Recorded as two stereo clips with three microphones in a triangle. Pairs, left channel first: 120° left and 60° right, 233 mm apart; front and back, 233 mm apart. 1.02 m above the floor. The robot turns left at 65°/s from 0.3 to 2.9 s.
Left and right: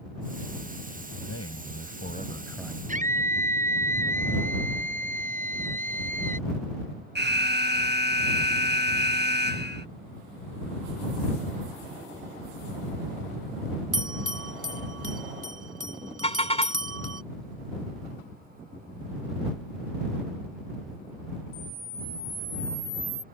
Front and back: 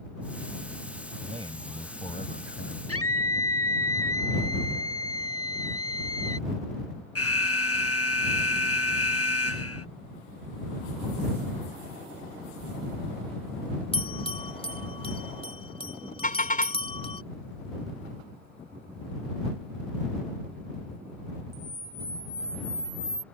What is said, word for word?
Then go forever trying.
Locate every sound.
1.2 s a man speaking: 125° left; by 2.8 s 25° left
2.9 s a scream: 5° right
7.2 s an alarm: 15° right
13.9 s a bell: 65° right
16.2 s a car horn: 55° left
21.5 s a camera shutter: 80° right